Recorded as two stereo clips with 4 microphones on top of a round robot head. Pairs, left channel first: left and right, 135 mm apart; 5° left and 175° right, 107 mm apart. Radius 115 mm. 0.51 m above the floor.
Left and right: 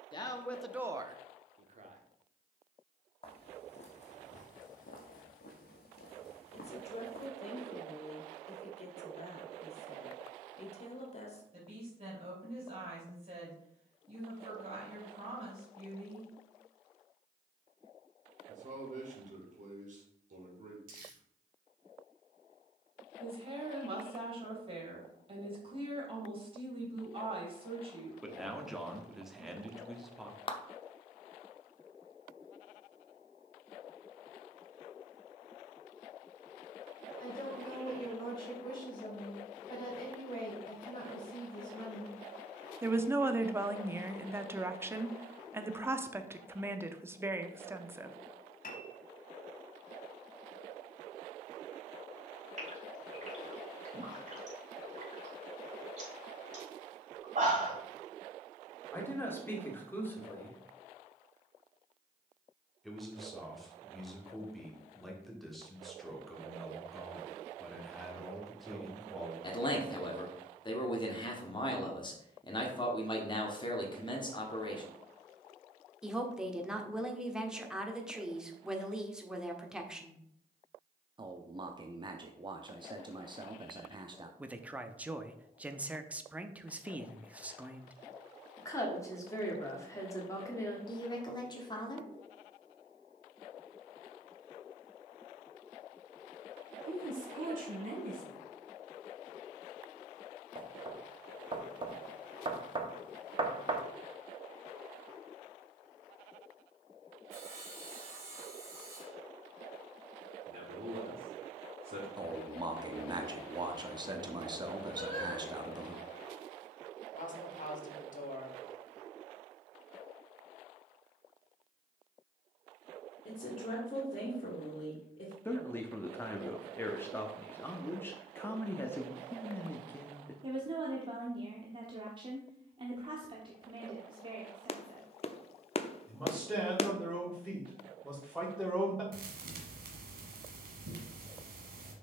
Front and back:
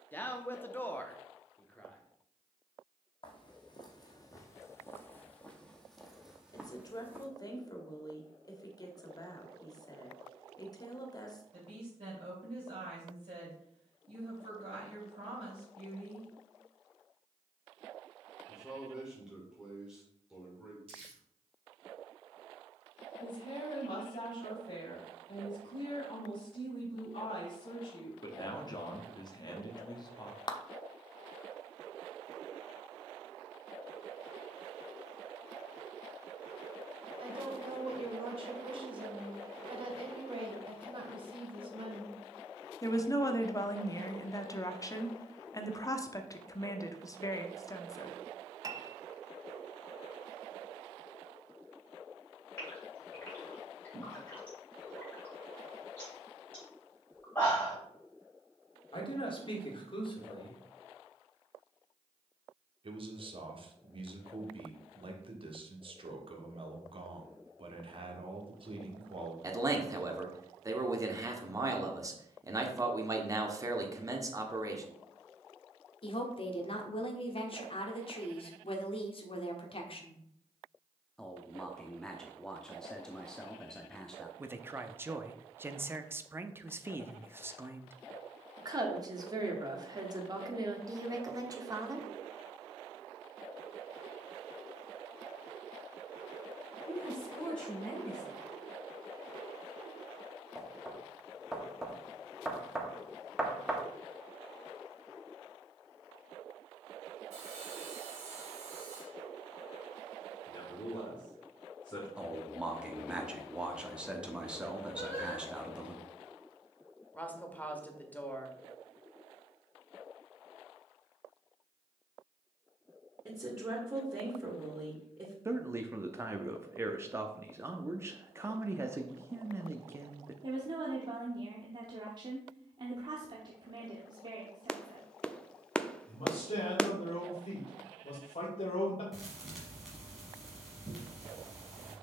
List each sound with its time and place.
0.1 s a man speaking: 70° left, 0.9 m; by 2.0 s 75° right, 1.5 m
3.2 s footsteps: 40° left, 1.8 m; by 7.3 s 110° left, 2 m
6.5 s a woman speaking: 55° left, 1.7 m
11.5 s a woman speaking: 140° right, 3.5 m
18.5 s a man speaking: 90° right, 2.5 m
20.9 s crumpling: 125° right, 2.5 m
23.2 s a woman speaking: 45° right, 3 m
28.2 s a man speaking: 5° right, 1.4 m
30.5 s a clap: 45° left, 0.9 m
37.2 s a woman speaking: 150° left, 3 m
42.8 s a woman speaking: 25° right, 0.8 m
48.6 s a piano: 130° left, 0.9 m
52.6 s a gasp: 65° right, 4 m
58.9 s a man speaking: 20° left, 2 m
62.8 s a man speaking: straight behind, 1.6 m
69.4 s a man speaking: 135° left, 1.6 m
76.0 s a woman speaking: 5° right, 1.4 m
81.2 s a man speaking: 75° right, 0.7 m
84.4 s a man speaking: 155° right, 0.6 m
88.6 s a woman speaking: 150° left, 1.7 m
90.9 s a woman speaking: 140° left, 1.6 m
96.8 s a woman speaking: 75° right, 4 m
100.5 s knocking: 95° right, 1.0 m
107.3 s sawing: 140° right, 3.5 m
110.5 s a man speaking: 55° right, 3.5 m
112.2 s a man speaking: 100° right, 1.2 m
115.0 s singing: 115° right, 3 m
117.1 s a woman speaking: 80° left, 1.6 m
123.2 s a woman speaking: 130° left, 2.5 m
125.5 s a man speaking: 145° left, 0.7 m
130.4 s a woman speaking: 135° right, 1.0 m
134.7 s a clap: 85° left, 0.6 m
136.1 s a man speaking: 5° left, 2.5 m
139.1 s a thud: 85° right, 1.8 m